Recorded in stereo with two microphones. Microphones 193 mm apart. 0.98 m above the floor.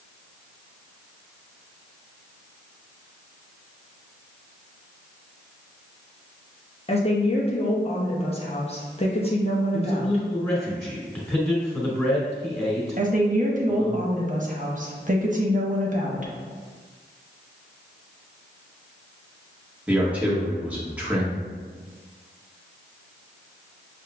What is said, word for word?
As they neared the old omnibus house, they could see no one He was a about. political refugee, dependent for the bread he ate. As they neared the old Um, omnibus house, they could see no one about. The artillery was in trim.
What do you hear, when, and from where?
6.9 s a woman speaking: 35° left (ahead or behind), 1.0 m
9.7 s a man speaking: centre (ahead or behind), 1.3 m
13.0 s a woman speaking: 45° right (ahead or behind), 0.9 m
19.9 s a man speaking: 5° right (ahead or behind), 1.5 m